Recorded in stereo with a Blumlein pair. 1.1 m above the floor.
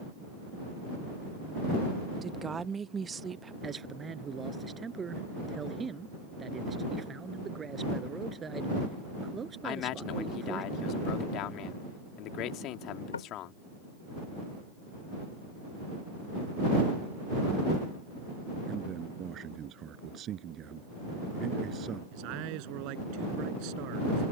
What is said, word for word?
Did God make me sleep? As for the man who lost his temper, tell him that it is to be found in the grass by the roadside, close by I imagine that when he died, he was a broken down man, and the great saints haven't been strong. And then Washington's heart would sink again, and a sun. His eyes were like two bright stars.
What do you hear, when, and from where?
2.2 s a woman speaking: 15° right
3.6 s a man speaking: 20° right
9.6 s a man speaking: 35° left
13.1 s knocking: 70° left
18.7 s a man speaking: 30° right
22.1 s a man speaking: 45° right